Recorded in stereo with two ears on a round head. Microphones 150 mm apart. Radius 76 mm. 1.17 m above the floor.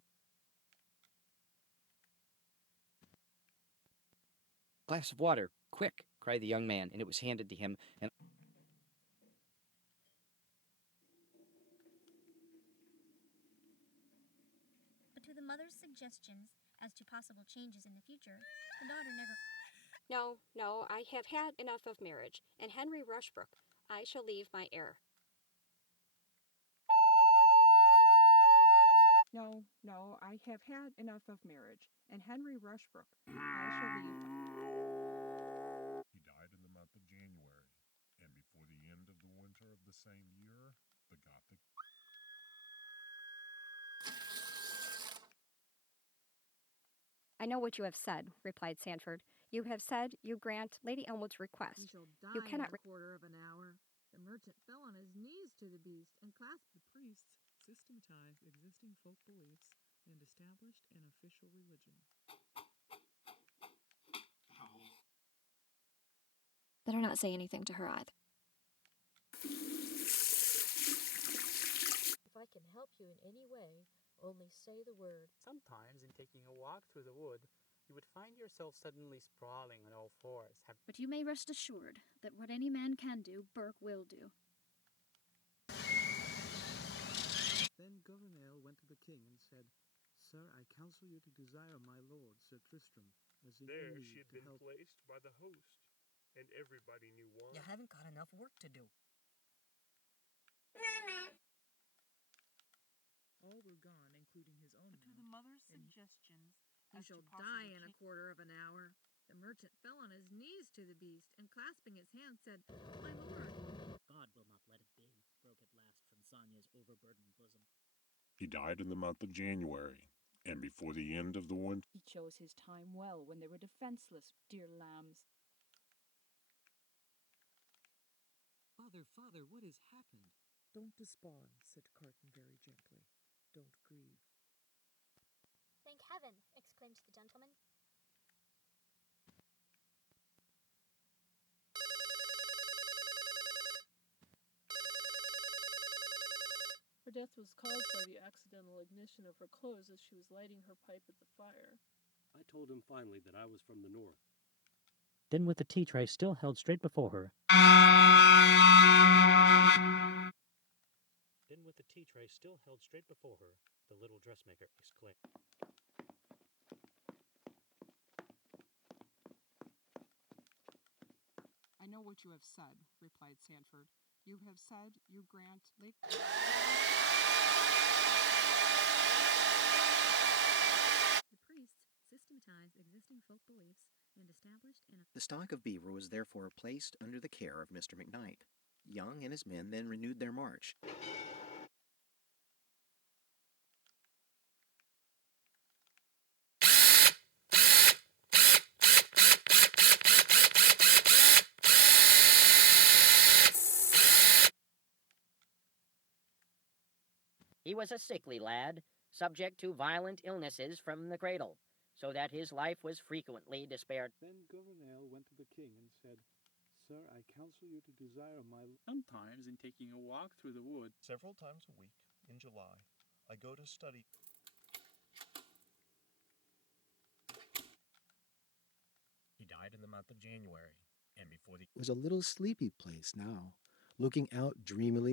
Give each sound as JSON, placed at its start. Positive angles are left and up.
{"t": 4.9, "sound": "a man speaking", "side_deg": -35}
{"t": 8.2, "sound": "a running tap", "side_deg": 70}
{"t": 15.2, "sound": "a woman speaking", "side_deg": 70}
{"t": 18.4, "sound": "crying", "side_deg": 80}
{"t": 20.1, "sound": "a woman speaking", "side_deg": 35}
{"t": 26.9, "sound": "a flute", "side_deg": -35}
{"t": 29.3, "sound": "a woman speaking", "side_deg": 20}
{"t": 33.3, "sound": "singing", "side_deg": 10}
{"t": 36.1, "sound": "a man speaking", "side_deg": 85}
{"t": 41.8, "sound": "a scream", "side_deg": -25}
{"t": 44.0, "sound": "tearing paper", "side_deg": -30}
{"t": 47.4, "sound": "a woman speaking", "side_deg": 10}
{"t": 51.8, "sound": "a woman speaking", "side_deg": -25}
{"t": 56.7, "sound": "a woman speaking", "side_deg": 45}
{"t": 62.3, "sound": "a whoosh", "side_deg": 40}
{"t": 66.9, "sound": "a woman speaking", "side_deg": 35}
{"t": 69.3, "sound": "a running tap", "side_deg": 65}
{"t": 72.3, "sound": "a woman speaking", "side_deg": 30}
{"t": 75.4, "sound": "a man speaking", "side_deg": 20}
{"t": 80.9, "sound": "a woman speaking", "side_deg": 75}
{"t": 85.7, "sound": "a bird", "side_deg": 75}
{"t": 87.8, "sound": "a man speaking", "side_deg": 25}
{"t": 93.7, "sound": "a man speaking", "side_deg": 75}
{"t": 97.5, "sound": "a man speaking", "side_deg": 75}
{"t": 100.8, "sound": "a child speaking", "side_deg": 15}
{"t": 103.4, "sound": "a woman speaking", "side_deg": 60}
{"t": 104.9, "sound": "a woman speaking", "side_deg": 15}
{"t": 106.9, "sound": "a woman speaking", "side_deg": 65}
{"t": 112.7, "sound": "a sliding door", "side_deg": 30}
{"t": 114.1, "sound": "a man speaking", "side_deg": -40}
{"t": 118.4, "sound": "a man speaking", "side_deg": 50}
{"t": 121.9, "sound": "a woman speaking", "side_deg": -40}
{"t": 128.8, "sound": "a man speaking", "side_deg": -40}
{"t": 130.7, "sound": "a woman speaking", "side_deg": 15}
{"t": 135.8, "sound": "a woman speaking", "side_deg": -25}
{"t": 141.8, "sound": "a ringtone", "side_deg": -30}
{"t": 147.1, "sound": "a woman speaking", "side_deg": 35}
{"t": 152.3, "sound": "a man speaking", "side_deg": 75}
{"t": 155.3, "sound": "a man speaking", "side_deg": -25}
{"t": 157.5, "sound": "a car horn", "side_deg": 85}
{"t": 161.5, "sound": "a man speaking", "side_deg": -50}
{"t": 165.2, "sound": "running footsteps", "side_deg": -5}
{"t": 171.8, "sound": "a woman speaking", "side_deg": 30}
{"t": 176.0, "sound": "a hair dryer", "side_deg": -85}
{"t": 181.3, "sound": "a woman speaking", "side_deg": 65}
{"t": 185.2, "sound": "a man speaking", "side_deg": 65}
{"t": 190.8, "sound": "a bell", "side_deg": 40}
{"t": 196.6, "sound": "a drill", "side_deg": -65}
{"t": 203.5, "sound": "a hiss", "side_deg": 20}
{"t": 207.7, "sound": "a man speaking", "side_deg": -10}
{"t": 214.2, "sound": "a man speaking", "side_deg": -50}
{"t": 218.9, "sound": "a man speaking", "side_deg": 80}
{"t": 221.0, "sound": "a man speaking", "side_deg": -45}
{"t": 224.1, "sound": "keys jangling", "side_deg": -35}
{"t": 229.4, "sound": "a man speaking", "side_deg": 90}
{"t": 231.8, "sound": "a man speaking", "side_deg": 75}